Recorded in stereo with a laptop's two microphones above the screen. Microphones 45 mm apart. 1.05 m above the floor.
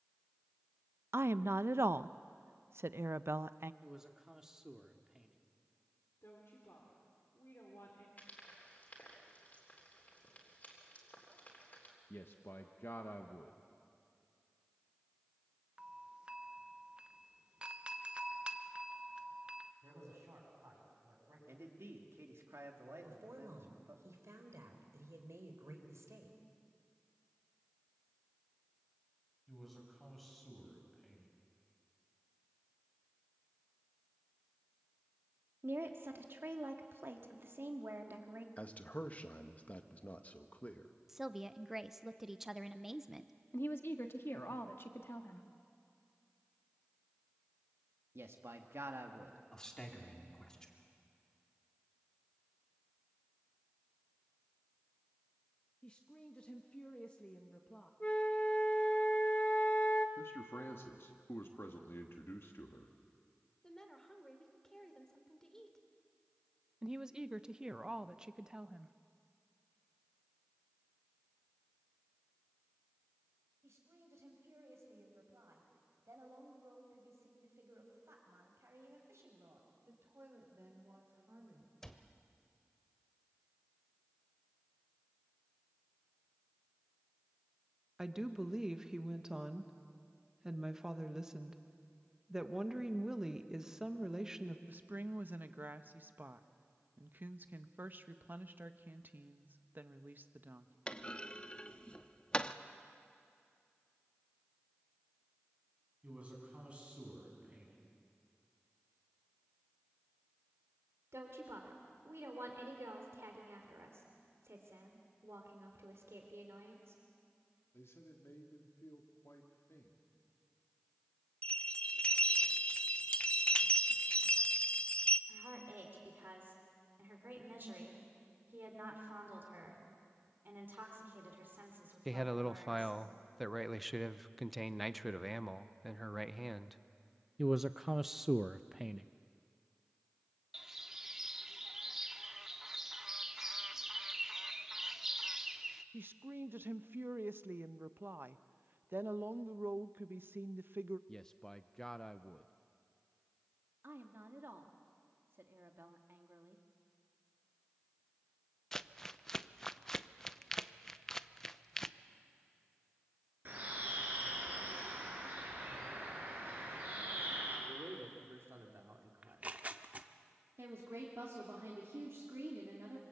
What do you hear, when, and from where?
1.1 s a woman speaking: 65° right (ahead or behind), 0.5 m
3.8 s a man speaking: 10° right (ahead or behind), 2.5 m
6.2 s a woman speaking: 70° left (ahead or behind), 3 m
8.2 s frying: 35° left (ahead or behind), 3.5 m
12.1 s a man speaking: 55° left (ahead or behind), 1.2 m
15.8 s a doorbell: 25° right (ahead or behind), 0.9 m
19.8 s a man speaking: 80° right, 7.5 m
21.5 s a man speaking: 70° right (ahead or behind), 3 m
23.0 s a woman speaking: 85° right, 3.5 m
29.5 s a man speaking: centre (ahead or behind), 7.5 m
35.6 s a woman speaking: 55° right (ahead or behind), 2.5 m
38.6 s a man speaking: 35° left (ahead or behind), 1.6 m
41.1 s a woman speaking: 10° right (ahead or behind), 0.6 m
43.5 s a woman speaking: 55° left (ahead or behind), 1.5 m
48.1 s a man speaking: 65° right (ahead or behind), 2 m
49.5 s a man speaking: 15° left (ahead or behind), 2.5 m
55.8 s a woman speaking: 20° left (ahead or behind), 1.1 m
58.0 s a flute: 30° left (ahead or behind), 1.6 m
60.2 s a man speaking: 60° left (ahead or behind), 1.3 m
63.6 s a woman speaking: 15° left (ahead or behind), 3 m
66.8 s a woman speaking: 15° right (ahead or behind), 0.9 m
73.6 s a woman speaking: 80° right, 5.5 m
79.9 s a woman speaking: 65° right (ahead or behind), 4.5 m
81.8 s a cupboard door: 15° left (ahead or behind), 1.6 m
88.0 s a woman speaking: 15° right (ahead or behind), 1.1 m
94.7 s a woman speaking: 45° right (ahead or behind), 1.2 m
100.9 s a clunk: 25° left (ahead or behind), 0.6 m
106.0 s a man speaking: 25° right (ahead or behind), 9.5 m
111.1 s a woman speaking: 70° right (ahead or behind), 3 m
117.7 s a man speaking: 75° left (ahead or behind), 2.5 m
121.4 s a bell: 25° left (ahead or behind), 0.8 m
125.3 s a woman speaking: 50° right (ahead or behind), 3.5 m
132.1 s a man speaking: 5° right (ahead or behind), 0.6 m
137.4 s a man speaking: 5° right (ahead or behind), 0.5 m
140.5 s a bird: 10° right (ahead or behind), 0.7 m
145.9 s a woman speaking: 55° right (ahead or behind), 0.6 m
151.1 s a man speaking: 10° left (ahead or behind), 0.6 m
153.8 s a woman speaking: 55° right (ahead or behind), 2 m
158.7 s crumpling: 10° left (ahead or behind), 0.7 m
163.4 s a bird: 40° right (ahead or behind), 8.5 m
167.7 s a man speaking: 65° right (ahead or behind), 2 m
169.2 s tearing paper: 35° right (ahead or behind), 0.8 m
170.6 s a woman speaking: 65° right (ahead or behind), 3 m